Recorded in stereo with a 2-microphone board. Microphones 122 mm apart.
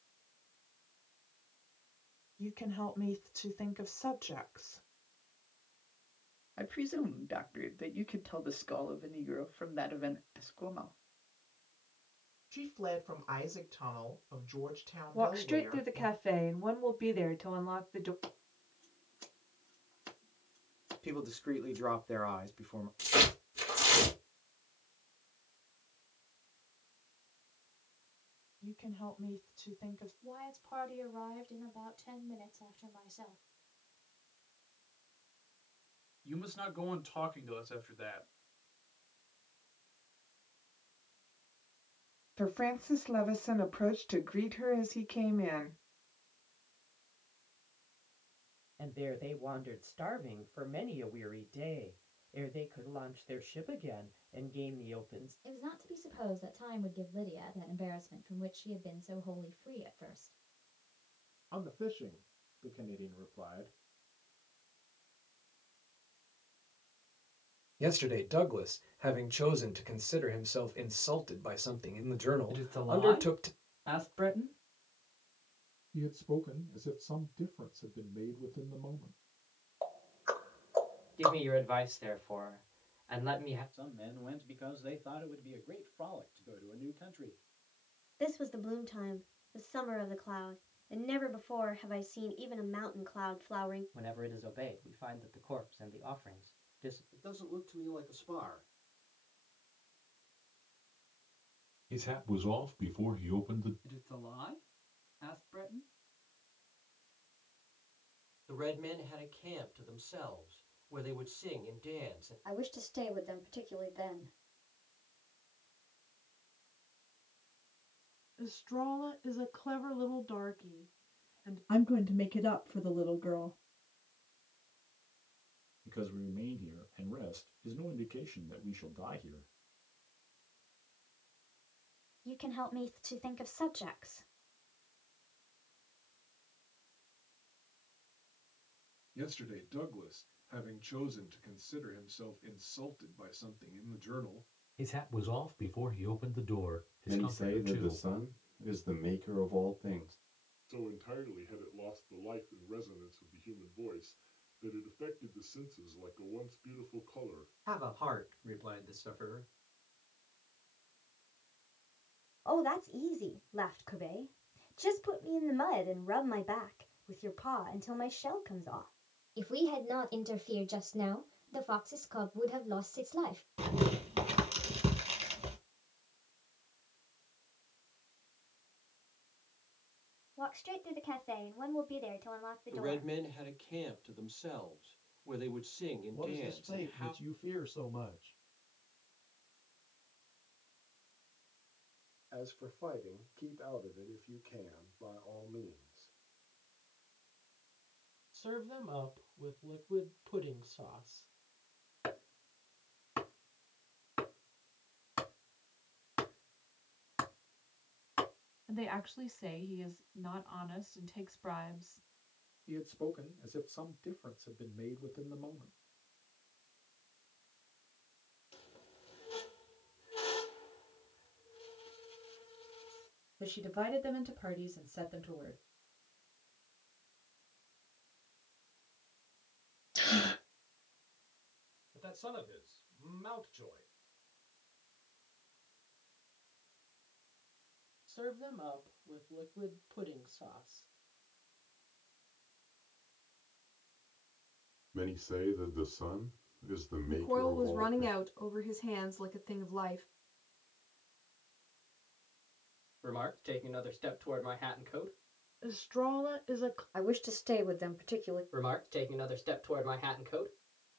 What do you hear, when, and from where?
2.4 s a woman speaking: 20° left (ahead or behind), 1.0 m
6.6 s a man speaking: 10° left (ahead or behind), 1.0 m
12.5 s a woman speaking: 25° right (ahead or behind), 2.5 m
15.1 s a woman speaking: centre (ahead or behind), 1.6 m
18.2 s scissors: 20° right (ahead or behind), 2 m
21.0 s a man speaking: centre (ahead or behind), 1.0 m
23.0 s tearing paper: 25° right (ahead or behind), 2.5 m
28.6 s a woman speaking: 30° left (ahead or behind), 1.1 m
30.2 s a woman speaking: 5° left (ahead or behind), 2.0 m
36.2 s a man speaking: 5° left (ahead or behind), 1.6 m
42.4 s a woman speaking: 10° left (ahead or behind), 1.0 m
48.8 s a woman speaking: 20° right (ahead or behind), 1.0 m
55.4 s a woman speaking: 35° right (ahead or behind), 1.3 m
61.5 s a man speaking: 35° right (ahead or behind), 1.5 m
67.8 s a man speaking: 25° right (ahead or behind), 1.1 m
72.5 s a man speaking: 40° right (ahead or behind), 1.8 m
75.9 s a man speaking: 40° right (ahead or behind), 1.2 m
79.8 s ticking: 20° right (ahead or behind), 1.6 m
81.2 s a man speaking: 15° right (ahead or behind), 2.5 m
83.7 s a man speaking: 15° right (ahead or behind), 1.5 m
88.2 s a woman speaking: 5° left (ahead or behind), 1.0 m
93.9 s a man speaking: 20° right (ahead or behind), 1.1 m
97.1 s a man speaking: 20° right (ahead or behind), 1.6 m
101.9 s a man speaking: 45° right (ahead or behind), 1.4 m
103.8 s a man speaking: 25° left (ahead or behind), 2.5 m
108.5 s a man speaking: 20° right (ahead or behind), 2.5 m
112.5 s a woman speaking: 30° right (ahead or behind), 2.5 m
118.4 s a woman speaking: 20° left (ahead or behind), 2 m
121.7 s a woman speaking: 30° left (ahead or behind), 1.9 m
125.8 s a man speaking: 30° right (ahead or behind), 1.6 m
132.2 s a woman speaking: 10° left (ahead or behind), 1.0 m
139.2 s a man speaking: 10° right (ahead or behind), 2 m
144.8 s a man speaking: 20° left (ahead or behind), 1.0 m
147.1 s a man speaking: 40° right (ahead or behind), 1.3 m
150.7 s a man speaking: 10° right (ahead or behind), 2.5 m
157.7 s a man speaking: 30° right (ahead or behind), 2 m
162.4 s a woman speaking: 25° left (ahead or behind), 1.2 m
169.4 s a woman speaking: 35° right (ahead or behind), 1.3 m
173.6 s tearing paper: 60° right (ahead or behind), 1.8 m
180.4 s a woman speaking: 25° left (ahead or behind), 1.6 m
182.7 s a man speaking: centre (ahead or behind), 2 m
186.1 s a man speaking: 35° left (ahead or behind), 1.2 m
192.3 s a man speaking: 25° right (ahead or behind), 2.0 m
198.3 s a woman speaking: 60° right (ahead or behind), 1.7 m
202.0 s chopping: 15° left (ahead or behind), 2.5 m
208.7 s a woman speaking: centre (ahead or behind), 0.9 m
212.7 s a man speaking: 15° left (ahead or behind), 1.3 m
218.5 s a squeak: 55° left (ahead or behind), 0.7 m
223.4 s a woman speaking: 25° right (ahead or behind), 2.5 m
229.9 s a gasp: 35° left (ahead or behind), 1.1 m
231.9 s a man speaking: 35° right (ahead or behind), 2 m
238.1 s a woman speaking: 45° right (ahead or behind), 1.5 m
244.9 s a man speaking: 25° right (ahead or behind), 2.5 m
247.1 s a woman speaking: 20° left (ahead or behind), 2.5 m
253.0 s a man speaking: 15° right (ahead or behind), 2.5 m
255.6 s a woman speaking: 10° right (ahead or behind), 0.9 m
256.9 s a woman speaking: 20° right (ahead or behind), 0.9 m
258.5 s a man speaking: 25° right (ahead or behind), 2.5 m